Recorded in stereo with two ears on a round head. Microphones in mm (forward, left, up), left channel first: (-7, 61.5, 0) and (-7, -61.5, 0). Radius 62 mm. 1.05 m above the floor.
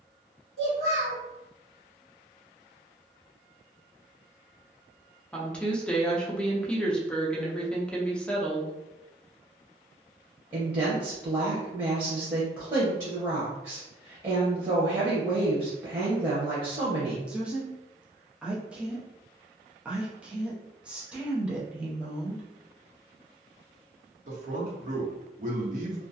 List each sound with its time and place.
0.6 s a child speaking: 65° right (ahead or behind), 1.2 m
5.3 s a woman speaking: 5° left (ahead or behind), 0.6 m
10.5 s a woman speaking: 25° right (ahead or behind), 0.7 m
17.3 s a woman speaking: 10° right (ahead or behind), 0.7 m
24.3 s a man speaking: 65° right (ahead or behind), 1.0 m